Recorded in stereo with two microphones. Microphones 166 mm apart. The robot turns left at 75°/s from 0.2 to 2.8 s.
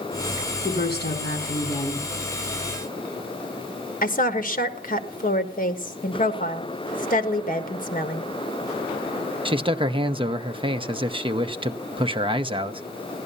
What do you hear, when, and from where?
0.7 s a woman speaking: 125° left, 4 m; by 2.1 s 15° left, 4 m
4.0 s a woman speaking: 55° left (ahead or behind), 1.6 m
9.4 s a man speaking: 30° right (ahead or behind), 0.9 m